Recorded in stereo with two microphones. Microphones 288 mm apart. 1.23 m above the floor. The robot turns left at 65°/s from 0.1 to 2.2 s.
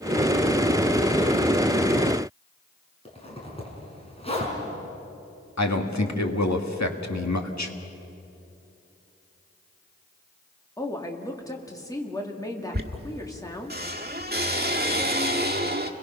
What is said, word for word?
I don't think it will affect me much. Oh, I looked up to see what had made that queer sound.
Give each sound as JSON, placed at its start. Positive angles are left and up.
{"t": 3.0, "sound": "a zipper", "side_deg": 20, "distance_m": 4.5}
{"t": 5.6, "sound": "a man speaking", "side_deg": 85, "distance_m": 1.9}
{"t": 10.8, "sound": "a woman speaking", "side_deg": 10, "distance_m": 2.0}
{"t": 12.7, "sound": "a squeak", "side_deg": -35, "distance_m": 1.3}